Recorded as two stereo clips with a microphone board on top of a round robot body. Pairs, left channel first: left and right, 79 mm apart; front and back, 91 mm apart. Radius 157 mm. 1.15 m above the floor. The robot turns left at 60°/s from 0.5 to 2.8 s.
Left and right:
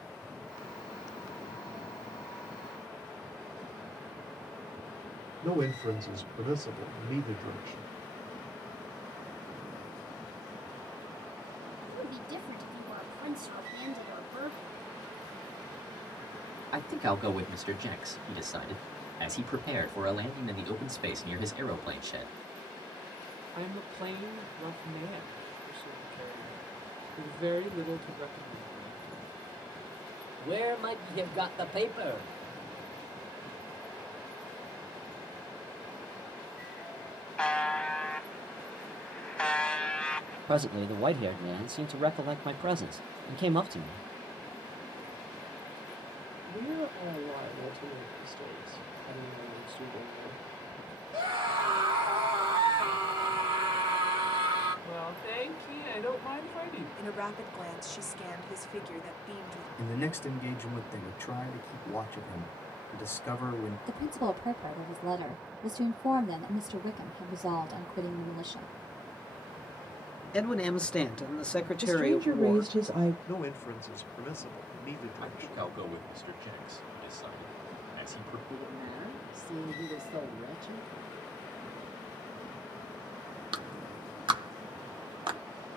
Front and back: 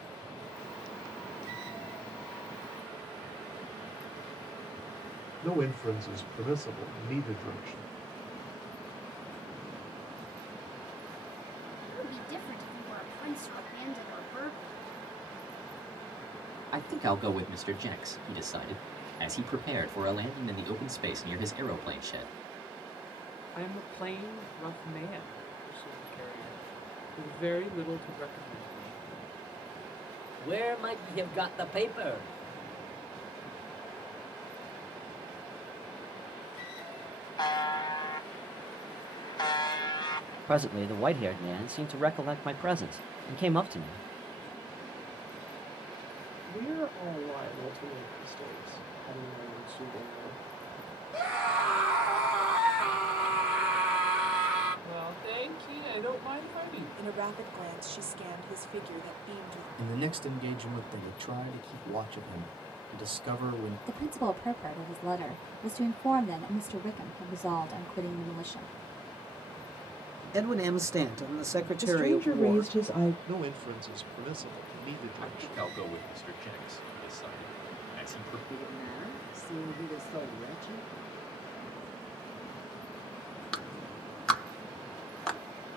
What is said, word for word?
No inference is permissible in either direction. It would be different if you were a prince or a bandit or a burglar. I think I'll go with Mister Jenks, he decided, as he prepared for a landing in the open space near his aeroplane shed. I am a plain, rough man, pursued the carrier, with very little to recommend. Where might he have got the paper? Presently, the white-haired man seemed to recollect my presence, and came up to me. We are all liable to make mistakes, having learned soothingly. Well, thank you. I don't mind fighting. In a rapid glance, she scanned his figure that beamed with. In the next engagement, they would try to keep watch of him and discover when... The principal purport of his letter was to inform them that Mister Wickham had resolved on quitting the militia. Edwin M. Stanton, the Secretary of War... The stranger raised his eye... No inference is permissible in either direction. I think I'll go with Mister Jenks, he decided, as he prepared a man, seeing he was so wretched.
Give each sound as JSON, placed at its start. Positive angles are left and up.
{"t": 5.4, "sound": "a man speaking", "azimuth_deg": -100, "distance_m": 1.9}
{"t": 11.9, "sound": "a woman speaking", "azimuth_deg": -70, "distance_m": 2.5}
{"t": 16.7, "sound": "a man speaking", "azimuth_deg": -130, "distance_m": 1.4}
{"t": 23.6, "sound": "a woman speaking", "azimuth_deg": -75, "distance_m": 1.0}
{"t": 30.4, "sound": "a man speaking", "azimuth_deg": -105, "distance_m": 1.5}
{"t": 37.4, "sound": "a buzzer", "azimuth_deg": 15, "distance_m": 0.7}
{"t": 40.5, "sound": "a man speaking", "azimuth_deg": -105, "distance_m": 0.5}
{"t": 46.5, "sound": "a woman speaking", "azimuth_deg": -105, "distance_m": 1.3}
{"t": 51.1, "sound": "a scream", "azimuth_deg": -95, "distance_m": 2.5}
{"t": 54.9, "sound": "a woman speaking", "azimuth_deg": 160, "distance_m": 1.3}
{"t": 57.0, "sound": "a woman speaking", "azimuth_deg": 180, "distance_m": 0.9}
{"t": 59.8, "sound": "a man speaking", "azimuth_deg": 150, "distance_m": 1.1}
{"t": 63.9, "sound": "a woman speaking", "azimuth_deg": -65, "distance_m": 2.5}
{"t": 70.3, "sound": "a man speaking", "azimuth_deg": 155, "distance_m": 0.7}
{"t": 71.8, "sound": "a woman speaking", "azimuth_deg": -65, "distance_m": 1.0}
{"t": 73.3, "sound": "a man speaking", "azimuth_deg": 150, "distance_m": 0.6}
{"t": 75.2, "sound": "a man speaking", "azimuth_deg": -90, "distance_m": 2.5}
{"t": 78.5, "sound": "a woman speaking", "azimuth_deg": -65, "distance_m": 2.0}
{"t": 83.5, "sound": "a clap", "azimuth_deg": -85, "distance_m": 1.0}